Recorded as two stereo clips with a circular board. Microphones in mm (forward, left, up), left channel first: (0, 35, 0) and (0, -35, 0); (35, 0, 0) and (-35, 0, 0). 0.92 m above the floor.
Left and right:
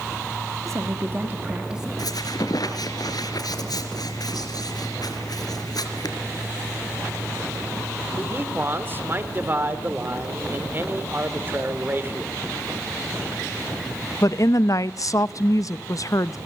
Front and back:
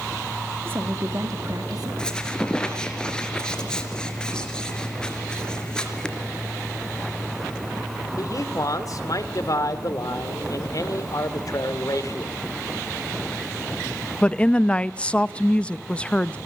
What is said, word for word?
So we began to pray. The equants might divide the line in any arbitrary ratio. But in the night, soft music was heard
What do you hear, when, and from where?
0.7 s a woman speaking: 125° right, 2 m; by 1.9 s 175° right, 1.9 m
2.0 s a squeak: 75° left, 3 m
8.2 s a man speaking: 35° right, 2.5 m
14.2 s a woman speaking: 70° left, 0.6 m